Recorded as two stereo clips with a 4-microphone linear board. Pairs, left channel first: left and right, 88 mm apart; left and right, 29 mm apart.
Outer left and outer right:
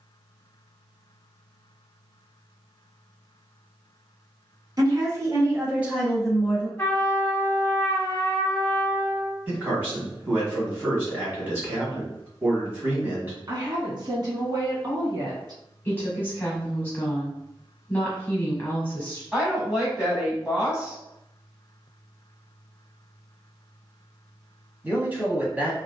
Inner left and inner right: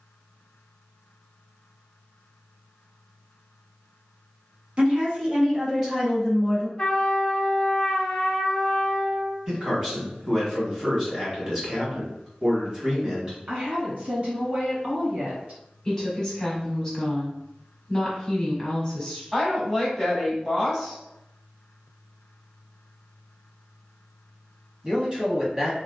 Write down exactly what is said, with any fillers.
And has he any other title than mortal? Kit Carson, who had from the first acted as captain, ordered three men to I haven't sent him away at all yet. He took his cap and was gone, not heeding Alice's sh- I don't like that ape, boss. The only trouble with that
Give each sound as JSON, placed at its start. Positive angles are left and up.
{"t": 4.8, "sound": "a woman speaking", "side_deg": -45, "distance_m": 1.7}
{"t": 6.8, "sound": "a trumpet", "side_deg": 20, "distance_m": 1.2}
{"t": 9.5, "sound": "a man speaking", "side_deg": -20, "distance_m": 1.6}
{"t": 13.5, "sound": "a woman speaking", "side_deg": -50, "distance_m": 1.7}
{"t": 15.8, "sound": "a woman speaking", "side_deg": 20, "distance_m": 1.4}
{"t": 19.3, "sound": "a woman speaking", "side_deg": -10, "distance_m": 1.4}
{"t": 24.8, "sound": "a man speaking", "side_deg": -20, "distance_m": 1.0}